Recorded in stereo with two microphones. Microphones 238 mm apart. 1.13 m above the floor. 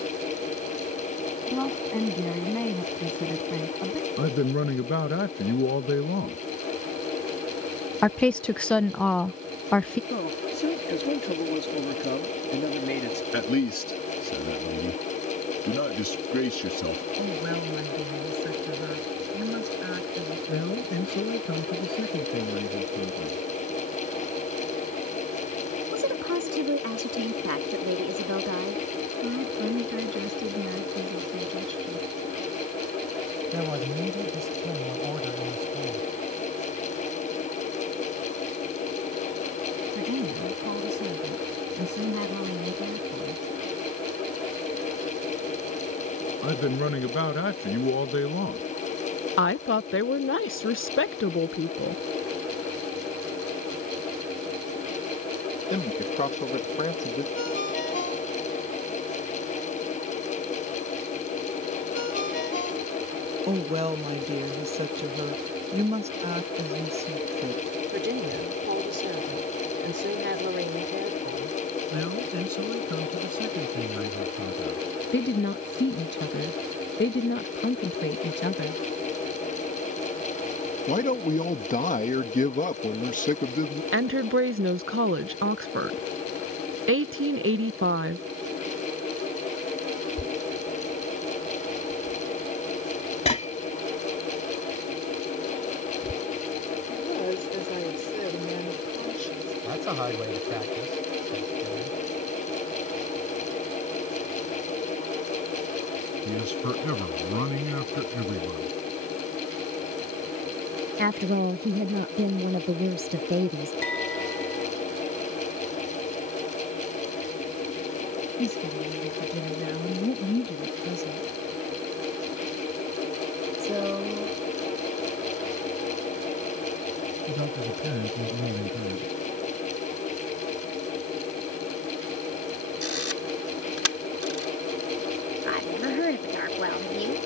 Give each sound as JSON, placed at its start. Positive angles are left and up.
{"t": 1.5, "sound": "a woman speaking", "side_deg": 5}
{"t": 4.2, "sound": "a man speaking", "side_deg": 60}
{"t": 8.0, "sound": "a woman speaking", "side_deg": 5}
{"t": 10.1, "sound": "a man speaking", "side_deg": 45}
{"t": 13.3, "sound": "a man speaking", "side_deg": 70}
{"t": 17.2, "sound": "a woman speaking", "side_deg": -75}
{"t": 20.5, "sound": "a man speaking", "side_deg": 75}
{"t": 25.9, "sound": "a woman speaking", "side_deg": -85}
{"t": 29.2, "sound": "a woman speaking", "side_deg": -55}
{"t": 33.5, "sound": "a man speaking", "side_deg": -15}
{"t": 40.0, "sound": "a woman speaking", "side_deg": -75}
{"t": 46.4, "sound": "a man speaking", "side_deg": 65}
{"t": 49.4, "sound": "a woman speaking", "side_deg": 60}
{"t": 55.7, "sound": "a man speaking", "side_deg": 30}
{"t": 57.4, "sound": "a ringtone", "side_deg": 50}
{"t": 63.5, "sound": "a woman speaking", "side_deg": -25}
{"t": 67.9, "sound": "a woman speaking", "side_deg": -50}
{"t": 71.9, "sound": "a man speaking", "side_deg": -75}
{"t": 75.1, "sound": "a woman speaking", "side_deg": 50}
{"t": 80.9, "sound": "a man speaking", "side_deg": 35}
{"t": 83.9, "sound": "a woman speaking", "side_deg": -60}
{"t": 90.2, "sound": "knocking", "side_deg": 25}
{"t": 96.9, "sound": "a woman speaking", "side_deg": 35}
{"t": 99.6, "sound": "a man speaking", "side_deg": -15}
{"t": 106.2, "sound": "a man speaking", "side_deg": -75}
{"t": 111.0, "sound": "a woman speaking", "side_deg": -40}
{"t": 113.8, "sound": "a clink", "side_deg": 5}
{"t": 118.4, "sound": "a woman speaking", "side_deg": 45}
{"t": 123.6, "sound": "a woman speaking", "side_deg": -15}
{"t": 127.3, "sound": "a man speaking", "side_deg": -65}
{"t": 132.8, "sound": "a camera shutter", "side_deg": -70}
{"t": 135.4, "sound": "a woman speaking", "side_deg": 50}